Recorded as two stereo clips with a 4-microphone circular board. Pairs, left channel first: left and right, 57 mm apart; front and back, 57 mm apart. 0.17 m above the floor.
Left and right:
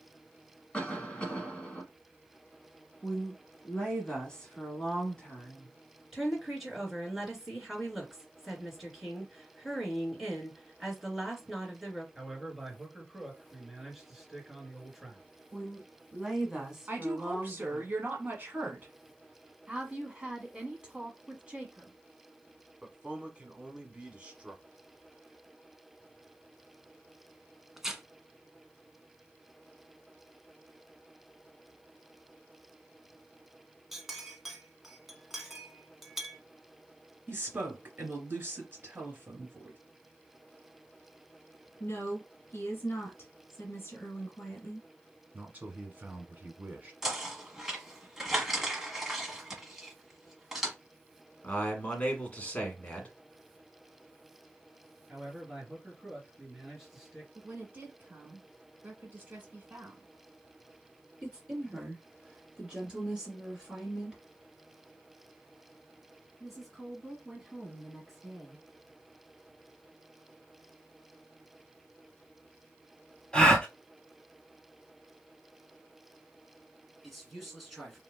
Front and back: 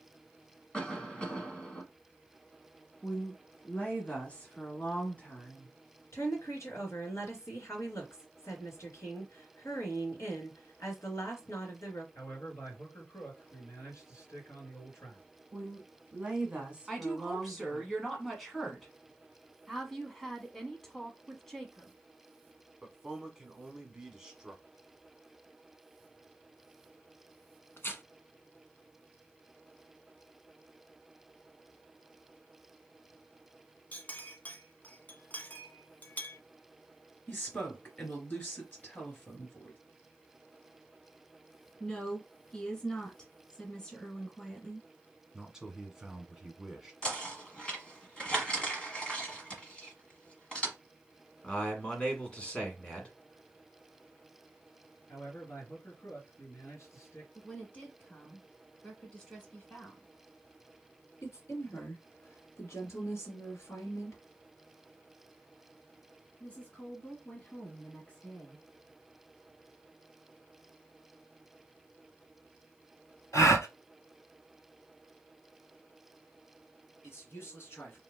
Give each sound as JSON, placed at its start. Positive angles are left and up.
{"t": 0.7, "sound": "a cough", "azimuth_deg": 45, "distance_m": 1.1}
{"t": 3.0, "sound": "a woman speaking", "azimuth_deg": 30, "distance_m": 1.3}
{"t": 6.1, "sound": "a woman speaking", "azimuth_deg": -5, "distance_m": 2.5}
{"t": 12.2, "sound": "a man speaking", "azimuth_deg": -5, "distance_m": 2.5}
{"t": 15.5, "sound": "a woman speaking", "azimuth_deg": -155, "distance_m": 1.2}
{"t": 16.9, "sound": "a woman speaking", "azimuth_deg": -90, "distance_m": 1.1}
{"t": 19.7, "sound": "a woman speaking", "azimuth_deg": -70, "distance_m": 1.0}
{"t": 22.8, "sound": "a man speaking", "azimuth_deg": -120, "distance_m": 1.0}
{"t": 27.8, "sound": "tearing paper", "azimuth_deg": -10, "distance_m": 0.5}
{"t": 33.9, "sound": "a clink", "azimuth_deg": -10, "distance_m": 0.8}
{"t": 37.3, "sound": "a woman speaking", "azimuth_deg": -45, "distance_m": 2.5}
{"t": 41.8, "sound": "a woman speaking", "azimuth_deg": 75, "distance_m": 1.6}
{"t": 45.3, "sound": "a man speaking", "azimuth_deg": -110, "distance_m": 1.2}
{"t": 47.0, "sound": "knocking", "azimuth_deg": -15, "distance_m": 1.2}
{"t": 51.4, "sound": "a man speaking", "azimuth_deg": 50, "distance_m": 1.3}
{"t": 55.1, "sound": "a man speaking", "azimuth_deg": -10, "distance_m": 2.5}
{"t": 57.4, "sound": "a woman speaking", "azimuth_deg": -50, "distance_m": 1.9}
{"t": 61.2, "sound": "a woman speaking", "azimuth_deg": -15, "distance_m": 2.0}
{"t": 66.4, "sound": "a woman speaking", "azimuth_deg": -5, "distance_m": 1.0}
{"t": 73.3, "sound": "a gasp", "azimuth_deg": 15, "distance_m": 0.8}
{"t": 77.0, "sound": "a man speaking", "azimuth_deg": 0, "distance_m": 1.6}